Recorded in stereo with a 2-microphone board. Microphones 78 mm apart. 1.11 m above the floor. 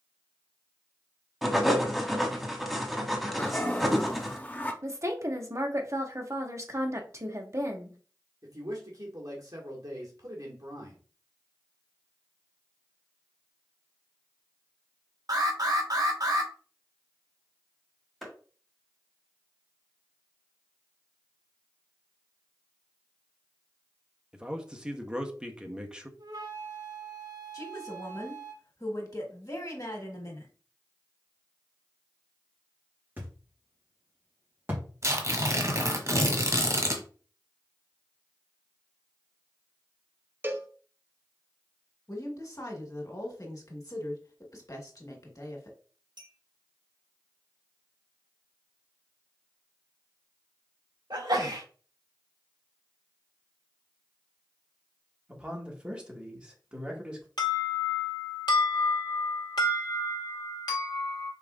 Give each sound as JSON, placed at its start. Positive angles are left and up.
{"t": 1.4, "sound": "writing", "side_deg": 0, "distance_m": 0.9}
{"t": 3.4, "sound": "a toilet flushing", "side_deg": 20, "distance_m": 0.7}
{"t": 4.8, "sound": "a woman speaking", "side_deg": -40, "distance_m": 0.9}
{"t": 8.4, "sound": "a man speaking", "side_deg": -50, "distance_m": 1.4}
{"t": 15.3, "sound": "an alarm", "side_deg": -50, "distance_m": 2.5}
{"t": 18.2, "sound": "a clap", "side_deg": 0, "distance_m": 3.0}
{"t": 24.3, "sound": "a man speaking", "side_deg": -10, "distance_m": 0.7}
{"t": 26.2, "sound": "a flute", "side_deg": -55, "distance_m": 1.4}
{"t": 27.5, "sound": "a woman speaking", "side_deg": 50, "distance_m": 1.4}
{"t": 33.2, "sound": "a thud", "side_deg": -25, "distance_m": 3.0}
{"t": 35.0, "sound": "tearing paper", "side_deg": -40, "distance_m": 1.1}
{"t": 40.4, "sound": "a cowbell", "side_deg": -30, "distance_m": 0.6}
{"t": 42.1, "sound": "a woman speaking", "side_deg": 45, "distance_m": 1.4}
{"t": 46.2, "sound": "a clink", "side_deg": -65, "distance_m": 3.0}
{"t": 51.1, "sound": "a sneeze", "side_deg": -60, "distance_m": 3.0}
{"t": 55.3, "sound": "a man speaking", "side_deg": -10, "distance_m": 1.5}
{"t": 57.4, "sound": "an alarm", "side_deg": 60, "distance_m": 1.4}